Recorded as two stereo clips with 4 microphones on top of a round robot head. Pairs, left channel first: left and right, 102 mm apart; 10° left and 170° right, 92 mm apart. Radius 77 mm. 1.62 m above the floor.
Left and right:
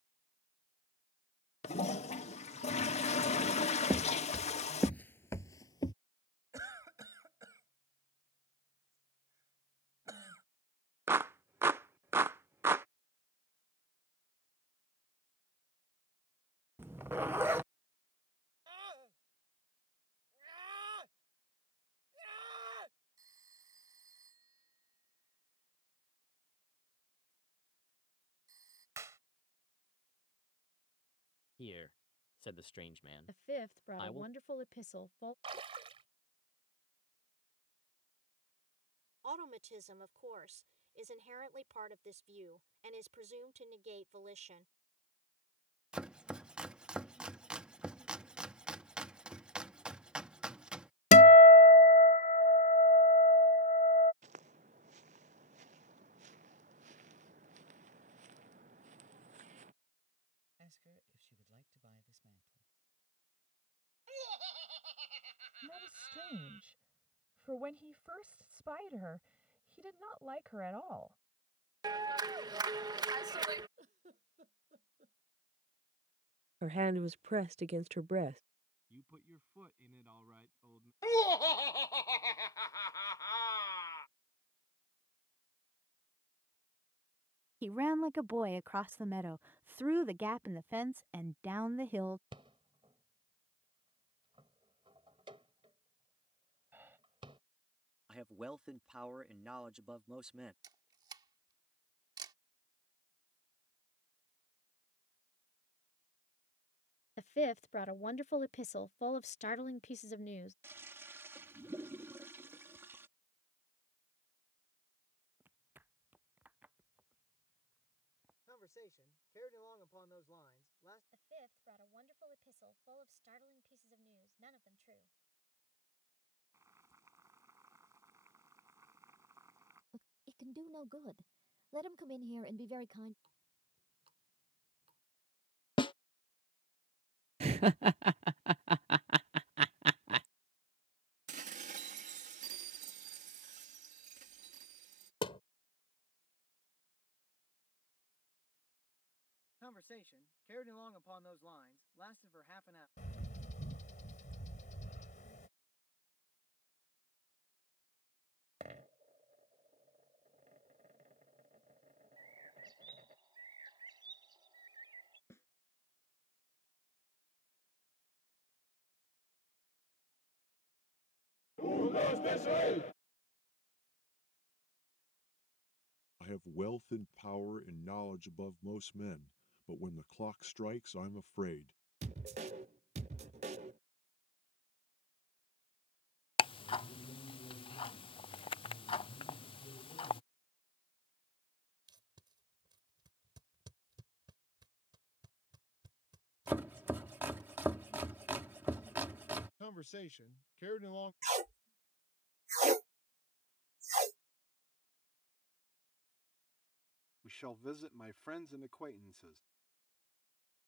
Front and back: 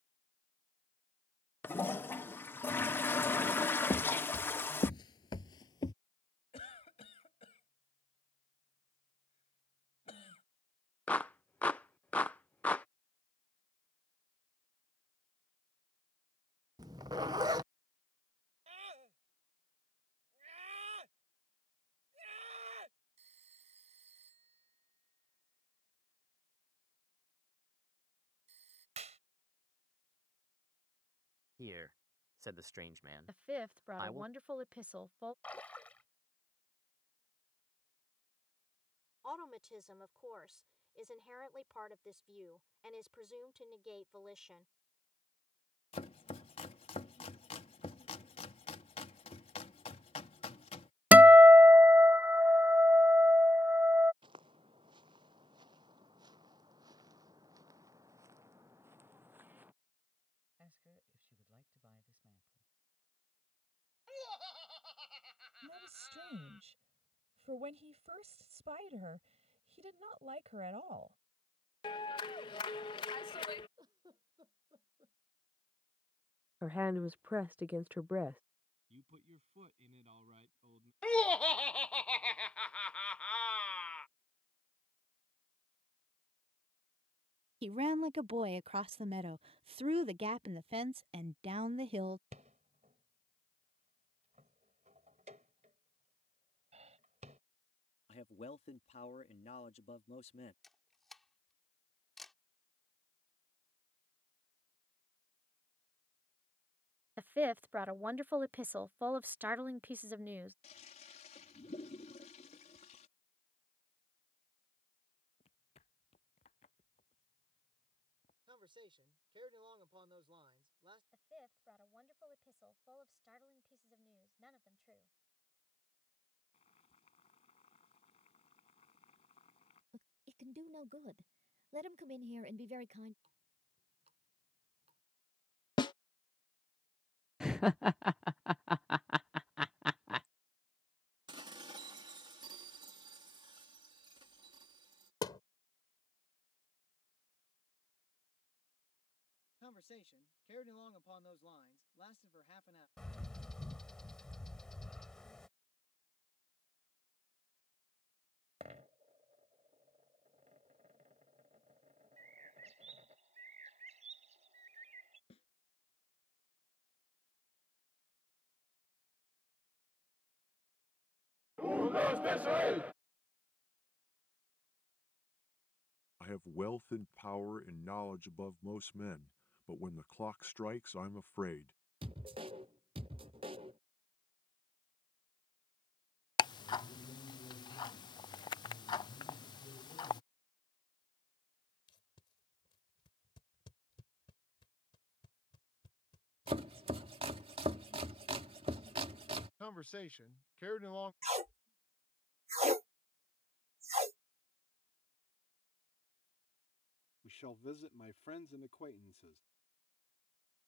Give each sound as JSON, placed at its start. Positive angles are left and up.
{"t": 1.6, "sound": "a toilet flushing", "azimuth_deg": 80}
{"t": 3.9, "sound": "footsteps", "azimuth_deg": -30}
{"t": 6.5, "sound": "a cough", "azimuth_deg": -30}
{"t": 11.1, "sound": "a clap", "azimuth_deg": -55}
{"t": 16.8, "sound": "a zipper", "azimuth_deg": -155}
{"t": 18.7, "sound": "a scream", "azimuth_deg": -150}
{"t": 23.2, "sound": "a phone ringing", "azimuth_deg": -155}
{"t": 29.0, "sound": "a clap", "azimuth_deg": -160}
{"t": 31.6, "sound": "a man speaking", "azimuth_deg": 135}
{"t": 33.3, "sound": "a woman speaking", "azimuth_deg": 115}
{"t": 35.4, "sound": "a splash", "azimuth_deg": -70}
{"t": 39.2, "sound": "a woman speaking", "azimuth_deg": -85}
{"t": 45.9, "sound": "chopping", "azimuth_deg": -10}
{"t": 51.1, "sound": "a guitar", "azimuth_deg": 120}
{"t": 54.2, "sound": "footsteps", "azimuth_deg": -120}
{"t": 60.6, "sound": "a man speaking", "azimuth_deg": -90}
{"t": 64.1, "sound": "laughter", "azimuth_deg": -80}
{"t": 65.6, "sound": "a woman speaking", "azimuth_deg": -170}
{"t": 71.8, "sound": "a clap", "azimuth_deg": -40}
{"t": 73.8, "sound": "a giggle", "azimuth_deg": -110}
{"t": 76.6, "sound": "a woman speaking", "azimuth_deg": -90}
{"t": 78.9, "sound": "a man speaking", "azimuth_deg": -170}
{"t": 81.0, "sound": "laughter", "azimuth_deg": 75}
{"t": 87.6, "sound": "a woman speaking", "azimuth_deg": -165}
{"t": 92.3, "sound": "a rattle", "azimuth_deg": -145}
{"t": 96.7, "sound": "breathing", "azimuth_deg": -165}
{"t": 98.1, "sound": "a man speaking", "azimuth_deg": -5}
{"t": 100.6, "sound": "a camera shutter", "azimuth_deg": -75}
{"t": 107.2, "sound": "a woman speaking", "azimuth_deg": 120}
{"t": 110.6, "sound": "a toilet flushing", "azimuth_deg": -20}
{"t": 115.4, "sound": "footsteps", "azimuth_deg": -20}
{"t": 118.5, "sound": "a man speaking", "azimuth_deg": 160}
{"t": 121.1, "sound": "a woman speaking", "azimuth_deg": -80}
{"t": 126.5, "sound": "boiling", "azimuth_deg": -25}
{"t": 129.9, "sound": "a woman speaking", "azimuth_deg": -150}
{"t": 133.2, "sound": "a running tap", "azimuth_deg": -135}
{"t": 135.8, "sound": "a snare drum", "azimuth_deg": 50}
{"t": 137.4, "sound": "laughter", "azimuth_deg": -85}
{"t": 141.3, "sound": "dishes clattering", "azimuth_deg": -110}
{"t": 145.2, "sound": "a thud", "azimuth_deg": 55}
{"t": 149.6, "sound": "a man speaking", "azimuth_deg": 20}
{"t": 153.0, "sound": "a bird", "azimuth_deg": 95}
{"t": 158.6, "sound": "a dropped coin", "azimuth_deg": -130}
{"t": 162.2, "sound": "a bird", "azimuth_deg": -150}
{"t": 165.3, "sound": "a snare drum", "azimuth_deg": 25}
{"t": 171.6, "sound": "a shout", "azimuth_deg": 115}
{"t": 176.2, "sound": "a man speaking", "azimuth_deg": 80}
{"t": 182.0, "sound": "a man speaking", "azimuth_deg": -125}
{"t": 186.4, "sound": "ticking", "azimuth_deg": 55}
{"t": 191.9, "sound": "tape being pulled", "azimuth_deg": -40}
{"t": 196.5, "sound": "chopping", "azimuth_deg": -165}
{"t": 199.6, "sound": "a man speaking", "azimuth_deg": 85}
{"t": 201.2, "sound": "tape being pulled", "azimuth_deg": -130}
{"t": 207.2, "sound": "a man speaking", "azimuth_deg": 5}